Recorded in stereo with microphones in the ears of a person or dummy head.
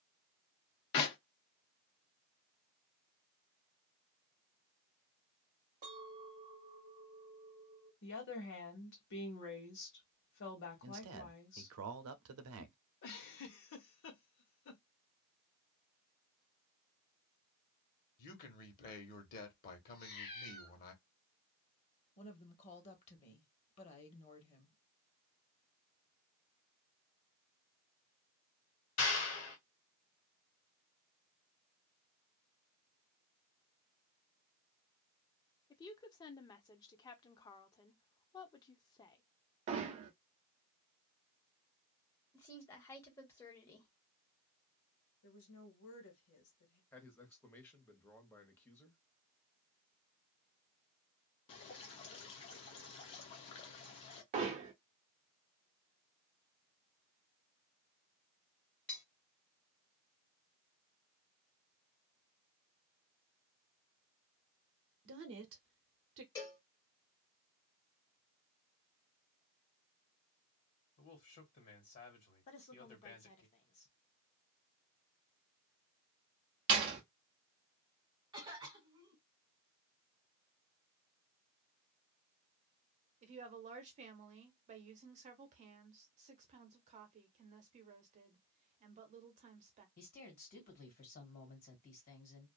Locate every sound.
0.9 s a clap: 25° left (ahead or behind), 0.6 m
5.8 s a clink: 25° right (ahead or behind), 1.1 m
8.0 s a woman speaking: 60° left (ahead or behind), 1.2 m
10.8 s a man speaking: 85° right, 0.7 m
13.0 s a giggle: 60° left (ahead or behind), 0.8 m
18.2 s a man speaking: 50° left (ahead or behind), 1.0 m
19.9 s a cat meowing: 40° left (ahead or behind), 1.9 m
22.2 s a woman speaking: 35° left (ahead or behind), 0.9 m
29.0 s a clap: 45° left (ahead or behind), 1.8 m
35.7 s a woman speaking: 20° left (ahead or behind), 0.6 m
39.7 s hammering: 35° right (ahead or behind), 0.5 m
42.3 s a woman speaking: 20° left (ahead or behind), 1.2 m
45.2 s a woman speaking: 70° left (ahead or behind), 1.2 m
46.9 s a man speaking: 10° left (ahead or behind), 0.9 m
51.5 s dripping: 30° left (ahead or behind), 0.5 m
54.3 s hammering: 35° right (ahead or behind), 0.8 m
58.9 s cutlery clinking: 5° left (ahead or behind), 1.0 m
65.0 s a woman speaking: 65° right (ahead or behind), 0.7 m
66.3 s a cowbell: 20° left (ahead or behind), 1.4 m
71.0 s a man speaking: 45° left (ahead or behind), 1.7 m
72.5 s a woman speaking: 35° left (ahead or behind), 0.7 m
76.7 s a door slam: 25° right (ahead or behind), 0.5 m
78.3 s a cough: 20° right (ahead or behind), 1.5 m
83.2 s a woman speaking: 40° right (ahead or behind), 0.9 m
90.0 s a man speaking: 45° left (ahead or behind), 1.8 m